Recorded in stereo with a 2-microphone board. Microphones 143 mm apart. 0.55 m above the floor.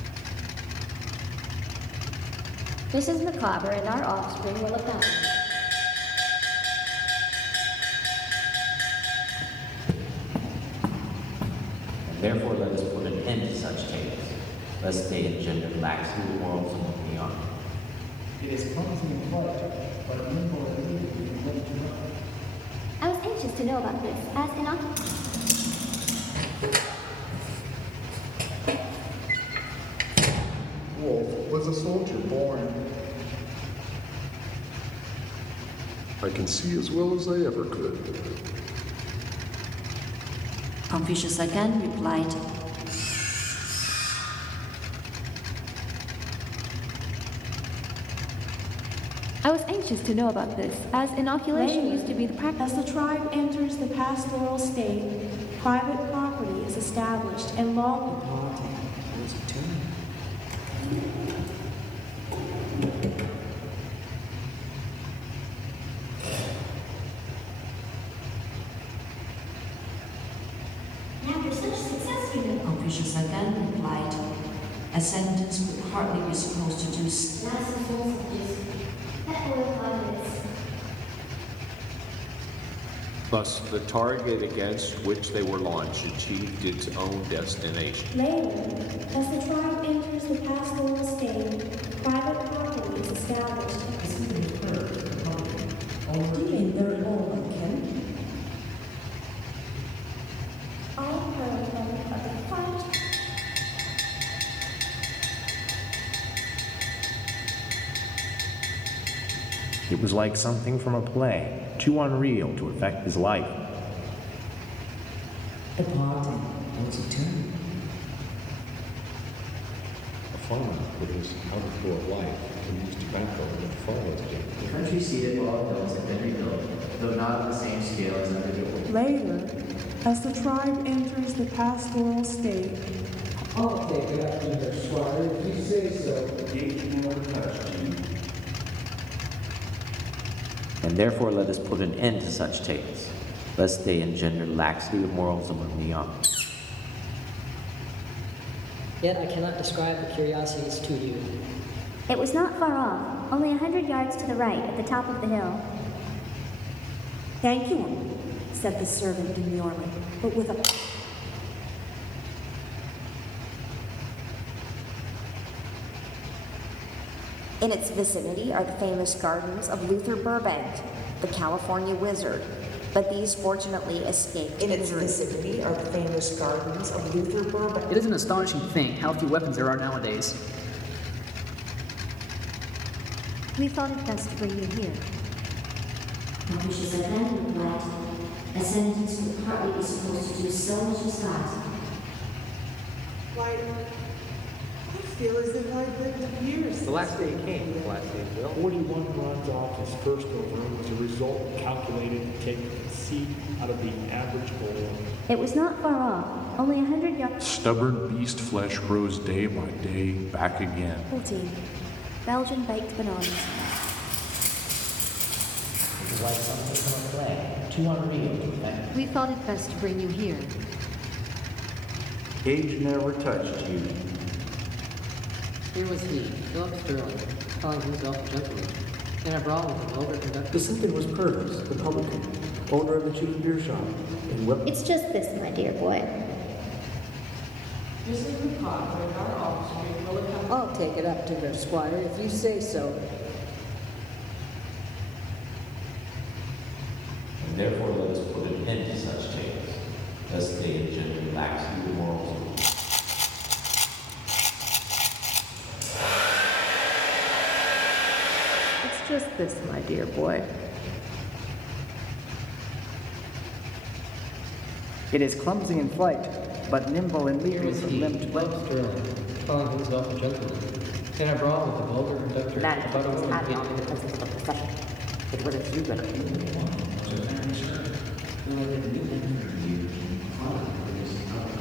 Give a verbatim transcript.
Missus Micawber and our offspring will abound. And therefore let us put an end to such tales, lest they engender laxity of morals among the young. It is clumsy and polite, but a nimble and immediately ready to know. I was anxious to know about this, as an occupant. Wolf was a soldier born. I can see as well as I ever could. Confucius again replied, I was anxious to know about this, as inoculation Later, used to be the practice. As the tribe enters the pastoral state, private property is established and law upon. After such success, you know, Confucius again replied, a sentence would hardly be supposed to do so. Thus, the target against which they were launched achieved its own destination. Later, as the tribe enters the pastoral state, private property is established. Do you very old, Ken? I heard of the fight. It was like something from a play, too unreal to affect his life. The party was eternal. A farmer put his outdoor life to use tobacco and forest. The country seat of all hills had been rebuilt, though not on the same scale as under the old. Later, as the tribe enters the pastoral state, I'll take it after their squire if you say so. The gate will never touch you. And therefore let us put an end to such tales, lest they engender laxity of morals among the young. Yet I cannot describe the curiosities to you. It was not far off, only a hundred yards to the right, at the top of the hill. Thank you, said the servant demurely, but with a... In its vicinity are the famous gardens of Luther Burbank, the California wizard, but these fortunately escaped. In its vicinity are the famous gardens of Luther Burbank. It is an astonishing thing how few weapons there are nowadays. We thought it best to bring you here. Confucius again replied, a sentence would hardly be supposed to do so much as that. Why? I feel as if I've lived years. The last day came, the last day will. forty-one runs off his first over was a result calculated to take the conceit out of the average goal. It was not far off, only a hundred yards. Stubborn beast flesh grows day by day back again. fourteen. Belgian baked bananas. It was like something from a play, too unreal to affect. We thought it best to bring you here. Age never touched you. Here was he, Philip Sterling, calling himself a gentleman, in a brawl with a vulgar conductor. The second was Purvis, the publican, owner of the cheap beer shop, and what? It's just this, my dear boy. This is the convoy of our offspring will come. I'll take it up to her, squire, if you say so. And therefore let us put an end to such tales, lest they engender laxity of morals. Just this, my dear boy. It is clumsy in flight, but nimble in leaping from limb to limb. Sterling, calling himself a gentleman, in a brawl with the vulgar conductor. That was added on to the defenses of the procession. It was a few good.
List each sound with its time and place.
2.9 s a woman speaking: 30° right (ahead or behind), 1.1 m; by 5.3 s 55° left (ahead or behind), 1.4 m
5.0 s a bell: 15° left (ahead or behind), 5 m
9.4 s footsteps: 5° left (ahead or behind), 2 m; by 12.0 s 25° right (ahead or behind), 3.5 m
12.1 s a man speaking: 20° right (ahead or behind), 3 m
18.4 s a man speaking: 50° left (ahead or behind), 3.5 m
23.0 s a woman speaking: 10° left (ahead or behind), 1.1 m
25.0 s typing on a keyboard: 65° left (ahead or behind), 3 m
26.4 s a dog barking: 80° right, 0.7 m
30.9 s a woman speaking: 30° right (ahead or behind), 2 m
36.2 s a man speaking: 5° right (ahead or behind), 1.2 m
40.9 s a woman speaking: centre (ahead or behind), 1.2 m
42.9 s a camera shutter: 85° left, 3.5 m
49.4 s a woman speaking: 10° left (ahead or behind), 0.6 m
51.5 s a woman speaking: 5° right (ahead or behind), 1.6 m
58.1 s a woman speaking: 55° right (ahead or behind), 1.3 m
60.5 s a drawer: 75° right (ahead or behind), 1.4 m
66.1 s cutlery clinking: 70° right (ahead or behind), 3 m
71.2 s a woman speaking: 45° right (ahead or behind), 6 m
72.6 s a woman speaking: centre (ahead or behind), 4.5 m
77.4 s a woman speaking: centre (ahead or behind), 6.5 m
83.3 s a man speaking: 25° right (ahead or behind), 0.8 m
88.1 s a woman speaking: 65° left (ahead or behind), 2.5 m
94.0 s a man speaking: 55° left (ahead or behind), 4.5 m
96.3 s a woman speaking: 35° left (ahead or behind), 3 m
101.0 s a woman speaking: 25° right (ahead or behind), 3.5 m
102.9 s a bell: 80° left, 1.6 m
109.9 s a man speaking: 15° left (ahead or behind), 0.7 m
115.8 s a woman speaking: 70° left (ahead or behind), 3.5 m
120.3 s a man speaking: 60° left (ahead or behind), 1.4 m
124.6 s a man speaking: 20° left (ahead or behind), 5.5 m
128.9 s a woman speaking: 15° right (ahead or behind), 0.9 m
133.5 s a woman speaking: 20° right (ahead or behind), 6 m
136.5 s a man speaking: 60° right (ahead or behind), 4 m
140.8 s a man speaking: 20° right (ahead or behind), 0.6 m
146.2 s a bird: 40° left (ahead or behind), 0.8 m
149.0 s a man speaking: 50° right (ahead or behind), 1.2 m
152.1 s a woman speaking: 15° left (ahead or behind), 1.1 m
157.4 s a woman speaking: 15° left (ahead or behind), 1.2 m
160.6 s a camera shutter: 40° left (ahead or behind), 1.1 m
167.6 s a woman speaking: 30° right (ahead or behind), 0.7 m
174.6 s a woman speaking: 45° right (ahead or behind), 1.7 m
177.9 s a man speaking: 20° left (ahead or behind), 0.8 m
183.6 s a woman speaking: 15° left (ahead or behind), 0.6 m
186.5 s a woman speaking: centre (ahead or behind), 7 m
193.3 s a woman speaking: 50° right (ahead or behind), 1.6 m
196.9 s a man speaking: 10° right (ahead or behind), 1.4 m
198.6 s a man speaking: 50° right (ahead or behind), 1.5 m
205.3 s a woman speaking: 20° right (ahead or behind), 0.7 m
207.4 s a man speaking: centre (ahead or behind), 0.9 m
211.1 s a woman speaking: 15° left (ahead or behind), 0.6 m
213.2 s a zipper: 70° left (ahead or behind), 4 m
216.0 s a man speaking: 35° right (ahead or behind), 3 m
218.9 s a woman speaking: 10° right (ahead or behind), 0.7 m
222.4 s a man speaking: 10° right (ahead or behind), 1.3 m
225.8 s a man speaking: 35° right (ahead or behind), 1.2 m
230.5 s a man speaking: 35° right (ahead or behind), 1.4 m
234.7 s a woman speaking: 50° right (ahead or behind), 1.0 m
238.1 s a woman speaking: centre (ahead or behind), 5.5 m
240.5 s a woman speaking: 25° right (ahead or behind), 1.1 m
247.4 s a man speaking: 30° left (ahead or behind), 4 m
252.6 s a rattle: 50° left (ahead or behind), 0.6 m
255.6 s a hair dryer: 45° right (ahead or behind), 5 m
258.8 s a woman speaking: 15° left (ahead or behind), 0.6 m
265.1 s a man speaking: 15° left (ahead or behind), 0.8 m
267.5 s a man speaking: 55° left (ahead or behind), 1.9 m
272.6 s a woman speaking: 20° left (ahead or behind), 1.5 m
276.1 s a man speaking: 70° left (ahead or behind), 4 m
280.2 s a man speaking: 5° right (ahead or behind), 5 m